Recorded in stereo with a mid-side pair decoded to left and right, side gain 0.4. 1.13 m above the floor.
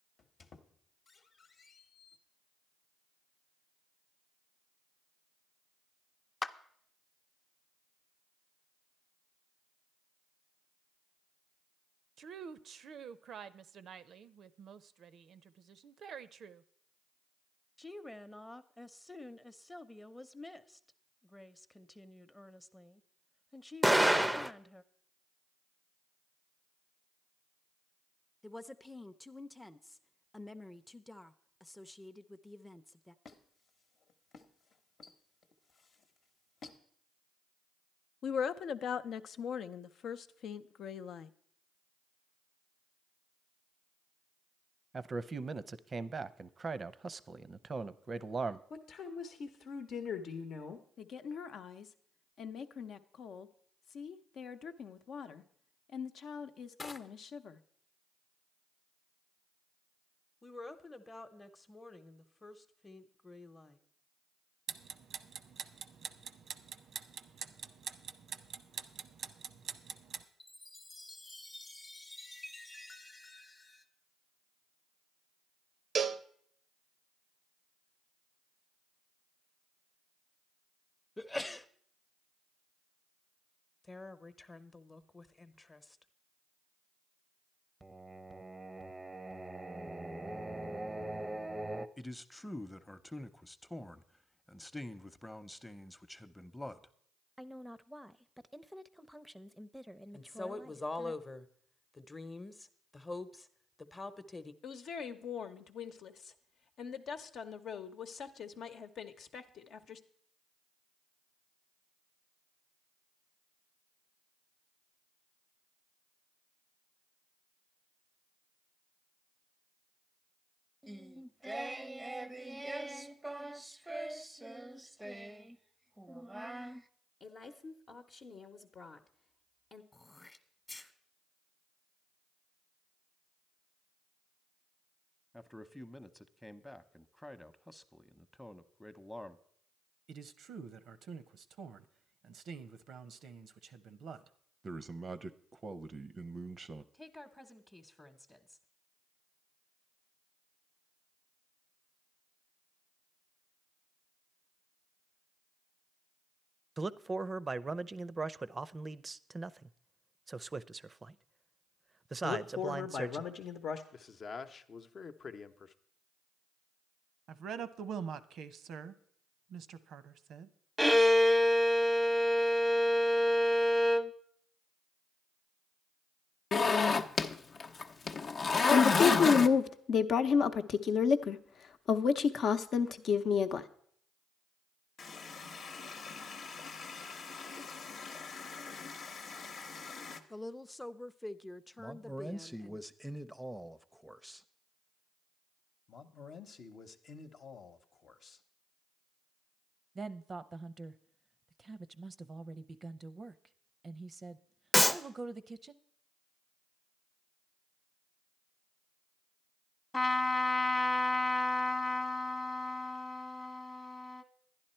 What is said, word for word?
True, true, cried Mister Knightley, with most ready interposition. Very true. She ran off as soon as Sylvia was missed, Grace continued earnestly, and she ran behind her. There was a pain too intense, a memory too dark, associated with the events of that. We were up and about next morning in the first faint gray light. After a few minutes it came back and cried out huskily in a tone of great alarm. What time was he through dinner, do you know? They get in her eyes and make her neck cold. See, they are dripping with water, and the child is all in a shiver. We were up and about next morning in the first faint gray light. Sarah returned the look with interest. It is true that our tunic was torn and stained with brown stains which had been blood. I know not why, but infinite compunctions embitter in mature And so it was all over. The dreams, the hopes, the palpitating. It was very warm and windless, and the dust on the road was such as might have been expected after... A licensed auctioneer was brought, and after a few minutes it came back and cried out huskily in a tone of great alarm. It is true that our tunic was torn and stained with brown stains which had been blood. There is a magic quality in moonshine. Take our present case, for instance. To look for her by rummaging in the brushwood often leads to nothing, so swift is her flight. Besides, a blind search... rummaging in the brush... Missus Ashe was very pretty in person. I've read up the Wilmot case, sir, Mister Carter said. When the case was removed, they brought him a particular liquor, of which he caused them to give me a glass. The little sober figure turned Montmorency the band. Montmorency was in it all, of course. Montmorency was in it all, of course. Then, thought the hunter, the cabbage must have already begun to work, and he said, I will go to the kitchen.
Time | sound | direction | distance
0.2 | a squeak | 55° left | 1.0 m
6.4 | a clap | 25° left | 0.6 m
12.2 | a woman speaking | 60° right | 0.5 m
17.8 | a woman speaking | 15° left | 0.8 m
23.8 | an explosion | 5° right | 0.5 m
28.4 | a woman speaking | 10° left | 0.6 m
33.2 | a squeak | 60° left | 1.0 m
38.2 | a woman speaking | 65° left | 0.5 m
44.9 | a man speaking | 35° right | 0.6 m
48.7 | a woman speaking | 65° left | 0.9 m
51.0 | a woman speaking | 65° left | 0.7 m
56.8 | crushing | 35° left | 0.8 m
60.4 | a woman speaking | 25° left | 0.9 m
64.7 | ticking | 65° right | 0.7 m
70.4 | a chime | 20° left | 0.9 m
76.0 | a cowbell | 55° right | 0.6 m
81.2 | a sneeze | 15° left | 0.7 m
83.8 | a woman speaking | 30° left | 1.0 m
87.8 | singing | 15° right | 0.6 m
92.0 | a man speaking | 10° left | 0.8 m
97.4 | a woman speaking | straight ahead | 0.6 m
100.1 | a woman speaking | 30° left | 0.9 m
104.6 | a woman speaking | 65° left | 0.9 m
120.8 | singing | 10° right | 0.6 m
127.2 | a woman speaking | 50° left | 0.9 m
129.9 | throat clearing | 20° left | 1.1 m
135.3 | a man speaking | 10° left | 0.8 m
140.1 | a man speaking | 70° right | 0.7 m
144.6 | a man speaking | 35° right | 0.6 m
146.9 | a woman speaking | 20° left | 0.9 m
156.8 | a man speaking | 25° right | 0.5 m
162.2 | a man speaking | 70° left | 0.9 m
163.9 | a man speaking | 50° left | 0.8 m
167.3 | a woman speaking | 70° right | 0.7 m
170.8 | a violin | 5° right | 0.7 m
176.5 | a zipper | 55° left | 0.7 m
178.7 | a woman speaking | 65° left | 0.7 m
185.0 | a running tap | 60° left | 1.0 m
190.3 | a woman speaking | 15° left | 0.5 m
191.8 | a man speaking | 5° right | 0.6 m
195.9 | a man speaking | 60° left | 1.0 m
199.9 | a woman speaking | 35° right | 0.6 m
204.7 | a clap | 10° left | 0.6 m
209.9 | a trumpet | 25° left | 1.2 m